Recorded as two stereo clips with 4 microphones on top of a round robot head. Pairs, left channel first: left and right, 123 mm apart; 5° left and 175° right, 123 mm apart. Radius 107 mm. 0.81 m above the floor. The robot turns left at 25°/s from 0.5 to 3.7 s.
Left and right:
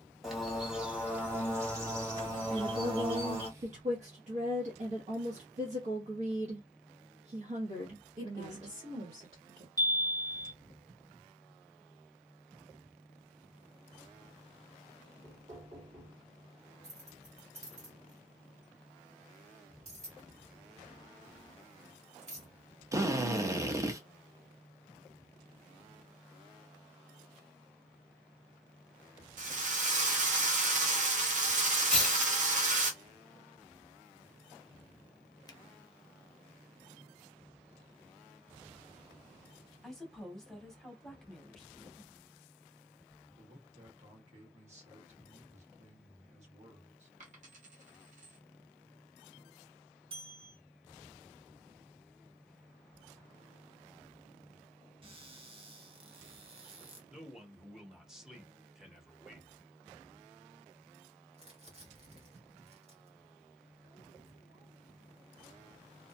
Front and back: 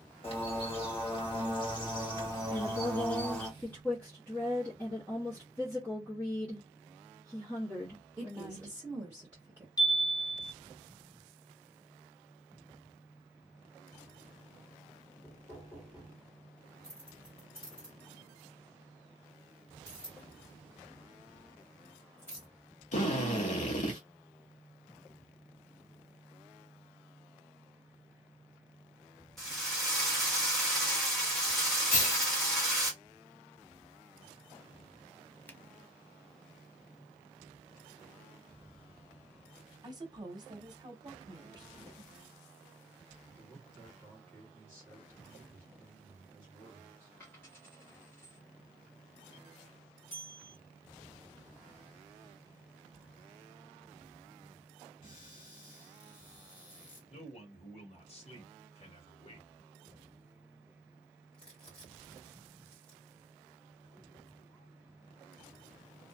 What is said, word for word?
And above betwixt dread and an almost physical greed, he hungered. It is a similar certificate. I suppose that is how blackmailers feel. The look that Bob gave me said to me as plainly as words. No one who will not sleep can ever wake.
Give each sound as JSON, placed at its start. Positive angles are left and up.
{"t": 0.2, "sound": "a bird", "azimuth_deg": 0, "distance_m": 1.4}
{"t": 2.5, "sound": "a woman speaking", "azimuth_deg": -40, "distance_m": 1.0}
{"t": 8.2, "sound": "a woman speaking", "azimuth_deg": -105, "distance_m": 1.8}
{"t": 9.8, "sound": "a chime", "azimuth_deg": 40, "distance_m": 1.1}
{"t": 15.2, "sound": "knocking", "azimuth_deg": -65, "distance_m": 2.0}
{"t": 16.8, "sound": "keys jangling", "azimuth_deg": -70, "distance_m": 1.9}
{"t": 22.9, "sound": "a drill", "azimuth_deg": -25, "distance_m": 0.7}
{"t": 29.4, "sound": "a drill", "azimuth_deg": -80, "distance_m": 0.9}
{"t": 31.9, "sound": "breaking glass", "azimuth_deg": 5, "distance_m": 0.8}
{"t": 35.5, "sound": "a finger snap", "azimuth_deg": 70, "distance_m": 0.6}
{"t": 39.8, "sound": "a woman speaking", "azimuth_deg": 175, "distance_m": 1.0}
{"t": 43.4, "sound": "a man speaking", "azimuth_deg": -65, "distance_m": 1.5}
{"t": 47.2, "sound": "a dropped coin", "azimuth_deg": -70, "distance_m": 1.0}
{"t": 50.1, "sound": "a bell", "azimuth_deg": -50, "distance_m": 1.3}
{"t": 55.0, "sound": "a cupboard door", "azimuth_deg": -45, "distance_m": 0.8}
{"t": 57.1, "sound": "a man speaking", "azimuth_deg": -5, "distance_m": 1.1}
{"t": 61.3, "sound": "crumpling", "azimuth_deg": -75, "distance_m": 1.3}